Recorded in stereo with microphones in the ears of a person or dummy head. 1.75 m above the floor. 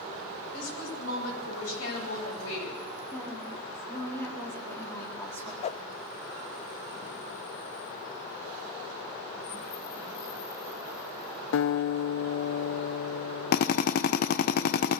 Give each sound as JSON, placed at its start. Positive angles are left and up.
{"t": 0.5, "sound": "a woman speaking", "side_deg": 85, "distance_m": 9.0}
{"t": 3.1, "sound": "a woman speaking", "side_deg": 15, "distance_m": 4.0}
{"t": 5.6, "sound": "a whoosh", "side_deg": 35, "distance_m": 0.6}
{"t": 11.5, "sound": "a guitar", "side_deg": 70, "distance_m": 0.7}
{"t": 13.5, "sound": "a drill", "side_deg": 50, "distance_m": 0.9}